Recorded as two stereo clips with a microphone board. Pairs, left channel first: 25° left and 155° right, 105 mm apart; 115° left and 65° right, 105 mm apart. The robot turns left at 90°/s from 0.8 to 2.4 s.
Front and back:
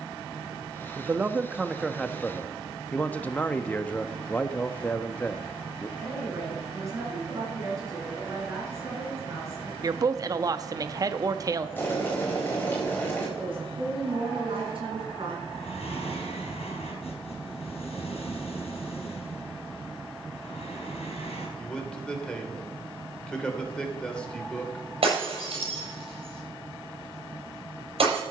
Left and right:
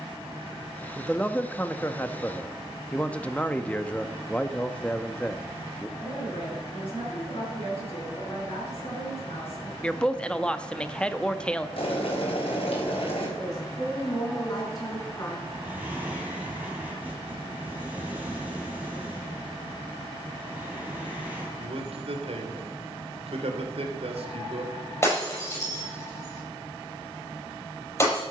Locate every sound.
1.0 s a man speaking: 165° right, 0.7 m; by 5.9 s 65° left, 0.7 m
6.0 s a woman speaking: 145° left, 7.5 m
9.8 s a woman speaking: 175° right, 0.7 m
11.8 s boiling: 95° left, 4 m
13.4 s a woman speaking: 170° left, 7 m
15.4 s breathing: 10° left, 4 m
21.6 s a man speaking: 60° right, 2.5 m
25.0 s breaking glass: 175° left, 7.5 m